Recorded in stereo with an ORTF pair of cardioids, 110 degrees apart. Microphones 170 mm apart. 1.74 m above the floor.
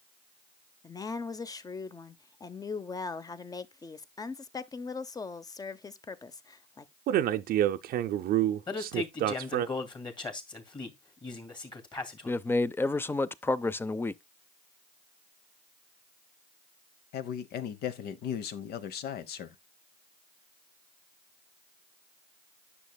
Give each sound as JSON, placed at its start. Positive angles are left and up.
{"t": 0.8, "sound": "a woman speaking", "azimuth_deg": 20, "distance_m": 0.8}
{"t": 7.1, "sound": "a man speaking", "azimuth_deg": -65, "distance_m": 0.6}
{"t": 8.7, "sound": "a man speaking", "azimuth_deg": 30, "distance_m": 2.5}
{"t": 12.2, "sound": "a man speaking", "azimuth_deg": 15, "distance_m": 0.5}
{"t": 17.1, "sound": "a man speaking", "azimuth_deg": 70, "distance_m": 1.1}